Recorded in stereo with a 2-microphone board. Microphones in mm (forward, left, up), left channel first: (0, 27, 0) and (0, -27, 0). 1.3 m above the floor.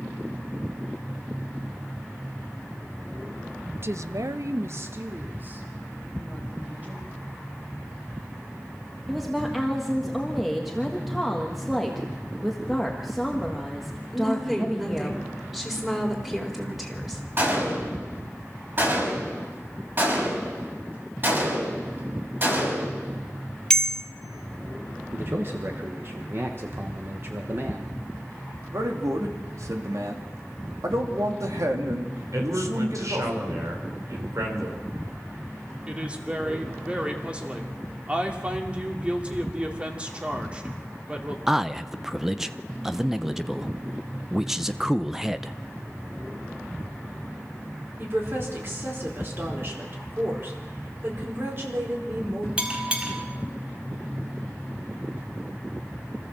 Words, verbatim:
It is very mysterious. He was about Allison's own age, rather tall and slight, with dark, somber eyes, dark, nothing, heavy nothing. hair. She smiled at Pierre through her tears. The choice of recreation reacts upon the nature of the man. Very good, said the man. I don't want the hen and Edward went to Challoner in Granville. It is very, very puzzling. I find you guilty of the offense charged, but will... I have the privilege of the negligible, which is a cool head. He professed excessive astonishment, of course, but congratulated me more...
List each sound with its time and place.
3.8 s a woman speaking: 45° right (ahead or behind), 0.8 m; by 7.1 s 30° right (ahead or behind), 5 m
9.1 s a woman speaking: centre (ahead or behind), 1.6 m
14.1 s a woman speaking: 5° right (ahead or behind), 4 m
17.4 s a gunshot: 40° right (ahead or behind), 6.5 m
23.7 s a bell: 10° left (ahead or behind), 0.9 m
25.1 s a man speaking: 50° right (ahead or behind), 1.6 m
28.7 s a man speaking: 80° right, 2.5 m
32.3 s a man speaking: 85° right, 4.5 m
35.9 s a woman speaking: 20° right (ahead or behind), 2.5 m
41.5 s a man speaking: 10° right (ahead or behind), 0.6 m
48.0 s a woman speaking: 45° right (ahead or behind), 4.5 m
52.6 s a bell: 25° right (ahead or behind), 2 m